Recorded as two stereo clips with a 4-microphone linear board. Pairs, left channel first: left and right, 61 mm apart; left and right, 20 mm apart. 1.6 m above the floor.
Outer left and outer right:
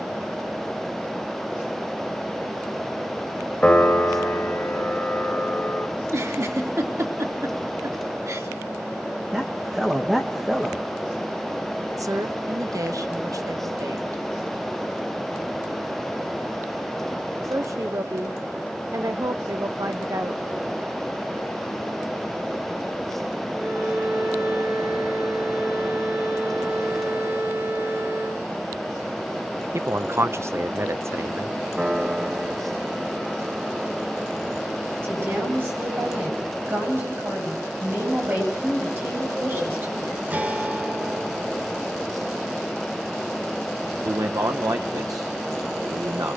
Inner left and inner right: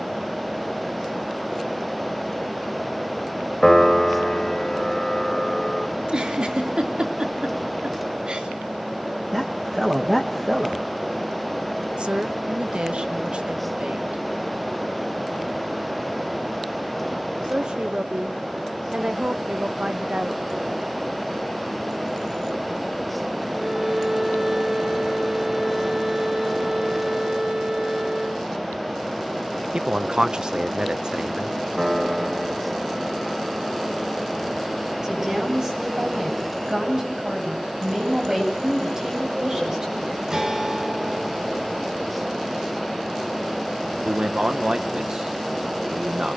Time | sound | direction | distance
3.6 | a piano | 25° left (ahead or behind) | 3.5 m
6.0 | a giggle | 60° right (ahead or behind) | 3 m
9.3 | a man speaking | 5° right (ahead or behind) | 1.9 m
12.0 | a woman speaking | 65° right (ahead or behind) | 1.3 m
17.4 | a woman speaking | 60° right (ahead or behind) | 0.8 m
23.5 | a violin | 35° right (ahead or behind) | 3.5 m
29.7 | a man speaking | 45° right (ahead or behind) | 0.8 m
31.8 | a piano | 10° right (ahead or behind) | 1.1 m
35.0 | a woman speaking | 35° right (ahead or behind) | 9.5 m
40.3 | a guitar | 30° right (ahead or behind) | 2 m
44.0 | a man speaking | 65° right (ahead or behind) | 1.1 m